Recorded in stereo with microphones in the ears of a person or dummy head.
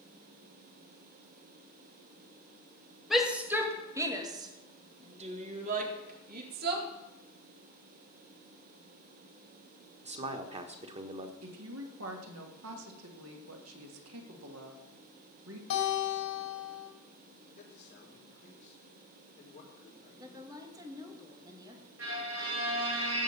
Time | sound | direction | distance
3.1 | a shout | 5° left (ahead or behind) | 2.5 m
10.0 | a man speaking | 40° right (ahead or behind) | 1.3 m
11.4 | a woman speaking | 85° right | 2 m
15.7 | a guitar | 75° left (ahead or behind) | 3 m
17.6 | a man speaking | 50° left (ahead or behind) | 5 m
20.2 | a woman speaking | 15° right (ahead or behind) | 2 m
22.0 | a violin | 85° right | 2.5 m